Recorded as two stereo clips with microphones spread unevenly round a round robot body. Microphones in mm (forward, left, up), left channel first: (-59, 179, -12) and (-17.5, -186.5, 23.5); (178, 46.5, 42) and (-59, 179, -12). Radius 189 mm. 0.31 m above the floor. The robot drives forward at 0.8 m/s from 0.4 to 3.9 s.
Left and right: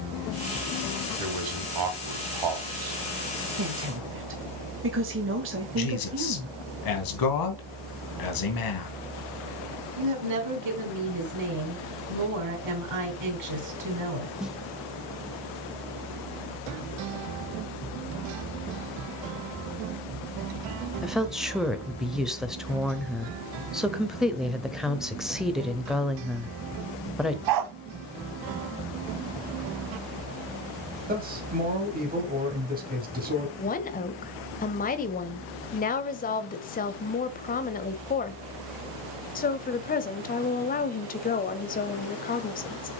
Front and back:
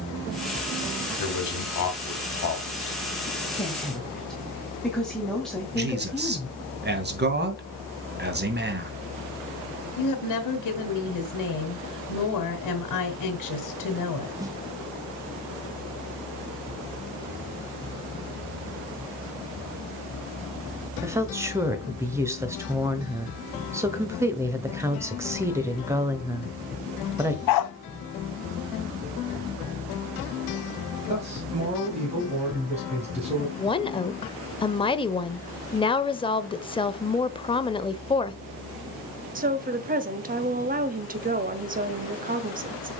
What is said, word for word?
There was an awkward pause. Can't handle it, because he knows I think Jesus, of him. As God, as a man. You have never given me his name, nor am I anxious to know it. I felt sure it would be useless to warn her. So completely had the Count succeeded in gulling her. But I... Thus, moral evil, or in this case, disorder. One oak, a mighty one, now resolved itself more prominently forth. So for the present I will allow him to go on his own recognizance.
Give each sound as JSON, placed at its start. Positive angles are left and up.
{"t": 1.2, "sound": "a man speaking", "azimuth_deg": -50, "distance_m": 2.5}
{"t": 3.6, "sound": "a woman speaking", "azimuth_deg": -115, "distance_m": 1.4}
{"t": 5.8, "sound": "a man speaking", "azimuth_deg": 110, "distance_m": 2.5}
{"t": 10.0, "sound": "a woman speaking", "azimuth_deg": -40, "distance_m": 2.5}
{"t": 14.4, "sound": "a snare drum", "azimuth_deg": 180, "distance_m": 0.9}
{"t": 21.0, "sound": "a woman speaking", "azimuth_deg": 175, "distance_m": 1.2}
{"t": 27.5, "sound": "a dog barking", "azimuth_deg": -40, "distance_m": 1.0}
{"t": 31.1, "sound": "a man speaking", "azimuth_deg": -150, "distance_m": 2.5}
{"t": 33.6, "sound": "a woman speaking", "azimuth_deg": 50, "distance_m": 1.0}
{"t": 39.4, "sound": "a woman speaking", "azimuth_deg": 145, "distance_m": 1.3}